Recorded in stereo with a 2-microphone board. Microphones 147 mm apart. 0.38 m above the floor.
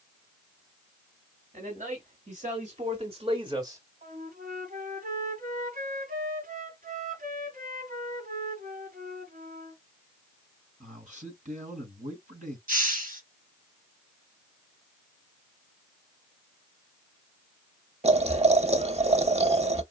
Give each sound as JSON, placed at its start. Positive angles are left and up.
{"t": 1.5, "sound": "a man speaking", "side_deg": -55, "distance_m": 2.5}
{"t": 4.0, "sound": "a flute", "side_deg": -70, "distance_m": 1.7}
{"t": 10.8, "sound": "a man speaking", "side_deg": -55, "distance_m": 3.0}
{"t": 12.7, "sound": "a hiss", "side_deg": -70, "distance_m": 1.1}
{"t": 18.0, "sound": "boiling", "side_deg": -45, "distance_m": 0.8}